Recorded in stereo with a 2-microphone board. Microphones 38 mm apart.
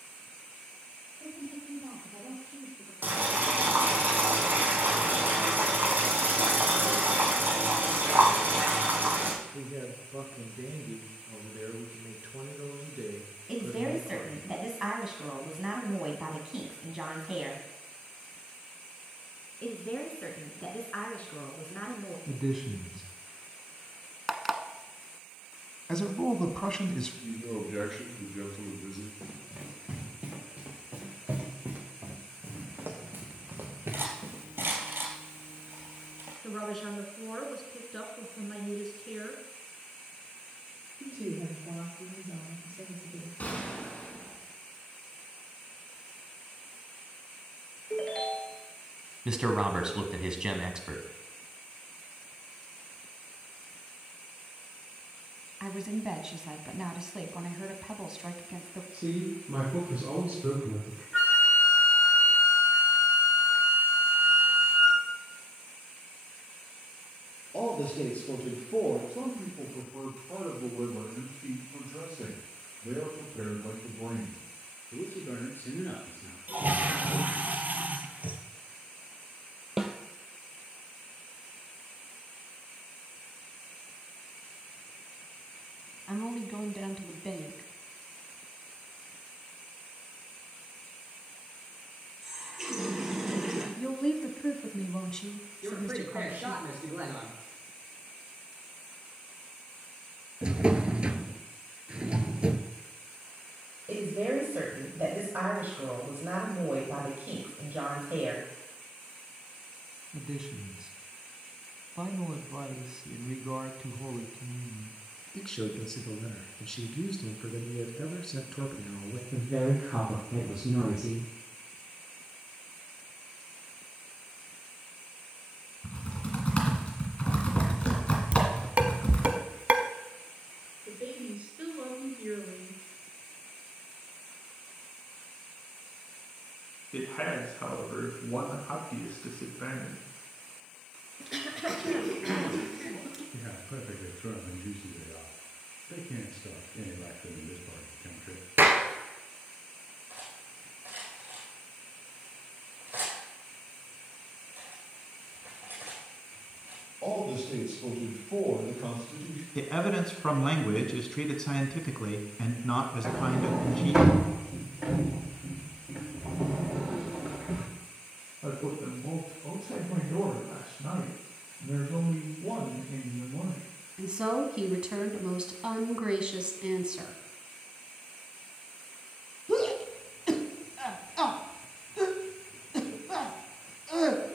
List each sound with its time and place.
1.2 s a woman speaking: 60° right (ahead or behind), 4.5 m
3.0 s boiling: 60° right (ahead or behind), 3 m
9.4 s a man speaking: 50° right (ahead or behind), 2.5 m
13.5 s a woman speaking: 10° right (ahead or behind), 1.5 m
19.6 s a woman speaking: 40° left (ahead or behind), 1.7 m
22.3 s a man speaking: centre (ahead or behind), 1.1 m
24.3 s an alarm clock: 5° right (ahead or behind), 0.8 m
25.9 s a man speaking: 20° left (ahead or behind), 1.0 m
27.2 s a man speaking: centre (ahead or behind), 3 m
29.2 s running footsteps: 25° right (ahead or behind), 5 m; by 34.8 s 90° right, 2.5 m
33.9 s cutlery clinking: 75° right (ahead or behind), 3 m
36.4 s a woman speaking: 10° left (ahead or behind), 2 m
41.0 s a woman speaking: 55° right (ahead or behind), 4.5 m
43.4 s a gunshot: 40° left (ahead or behind), 2 m
47.9 s a ringtone: 15° left (ahead or behind), 1.8 m
49.2 s a man speaking: 20° right (ahead or behind), 1.2 m
55.6 s a woman speaking: 20° right (ahead or behind), 1.1 m
58.9 s a man speaking: 35° right (ahead or behind), 2.5 m
61.1 s a flute: 5° right (ahead or behind), 5.5 m
67.5 s a man speaking: 35° left (ahead or behind), 3.5 m
69.1 s a man speaking: 30° right (ahead or behind), 4.5 m
74.9 s a man speaking: 60° left (ahead or behind), 2.5 m
76.5 s a toilet flushing: 50° right (ahead or behind), 1.0 m
79.8 s a snare drum: 10° right (ahead or behind), 1.1 m
86.1 s a woman speaking: 10° left (ahead or behind), 1.1 m
92.2 s a running tap: 10° right (ahead or behind), 2.5 m
93.8 s a woman speaking: 15° left (ahead or behind), 1.0 m
95.6 s a man speaking: 55° right (ahead or behind), 3 m
100.4 s a drawer: 25° right (ahead or behind), 0.7 m
103.9 s a woman speaking: 55° right (ahead or behind), 5.5 m
110.1 s a man speaking: 15° right (ahead or behind), 1.1 m
115.3 s a man speaking: 15° left (ahead or behind), 1.6 m
119.3 s a woman speaking: 15° right (ahead or behind), 2.0 m
125.8 s typing on a keyboard: 30° left (ahead or behind), 2.0 m
128.3 s dishes clattering: 35° right (ahead or behind), 0.8 m
130.9 s a woman speaking: 40° right (ahead or behind), 3 m
136.9 s a man speaking: 35° left (ahead or behind), 1.9 m
141.2 s throat clearing: 5° right (ahead or behind), 2 m
143.3 s a man speaking: 15° left (ahead or behind), 2.5 m
148.6 s a clap: 65° right (ahead or behind), 2 m
150.1 s cutlery clinking: 65° right (ahead or behind), 4.5 m
157.0 s a man speaking: 20° right (ahead or behind), 5 m
159.6 s a man speaking: 15° left (ahead or behind), 1.5 m
163.0 s a sliding door: 15° right (ahead or behind), 3.5 m
168.4 s a man speaking: centre (ahead or behind), 4.5 m
174.0 s a woman speaking: 25° right (ahead or behind), 1.3 m
179.5 s a shout: 15° left (ahead or behind), 1.1 m